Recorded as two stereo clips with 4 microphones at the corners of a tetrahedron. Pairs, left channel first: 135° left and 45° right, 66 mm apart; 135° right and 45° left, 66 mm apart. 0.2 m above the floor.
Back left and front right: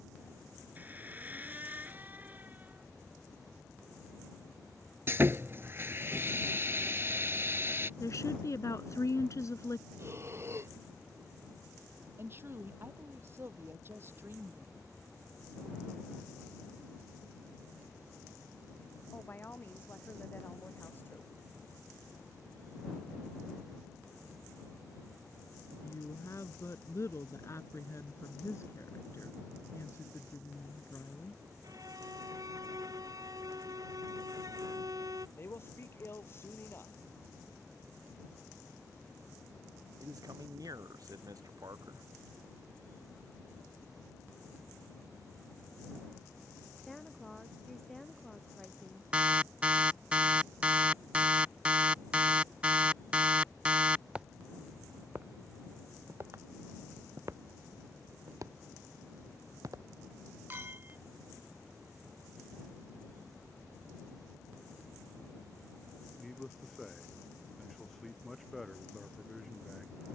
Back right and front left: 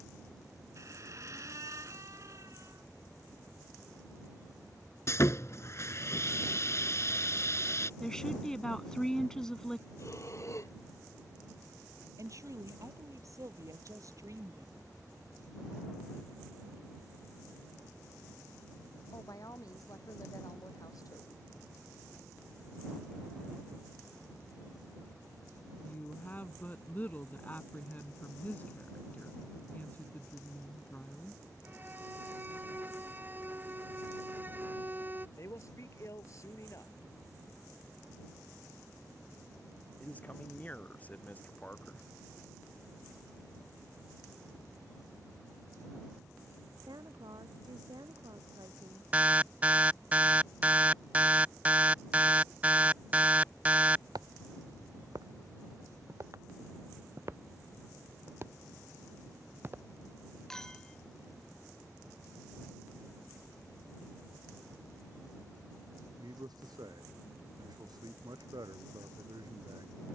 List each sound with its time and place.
0.8 s a squeak: 15° left
5.1 s sawing: 95° right
8.0 s a woman speaking: 145° left
10.0 s breathing: 95° right
12.2 s a woman speaking: 10° left
19.1 s a woman speaking: 165° right
25.8 s a woman speaking: 165° left
31.6 s a violin: 20° right
35.4 s a man speaking: 175° right
40.0 s a man speaking: 70° right
46.9 s a woman speaking: 50° left
49.1 s an alarm: 5° left
54.1 s footsteps: 30° left; by 59.9 s 10° right
60.5 s a clink: 60° right
66.2 s a man speaking: 45° left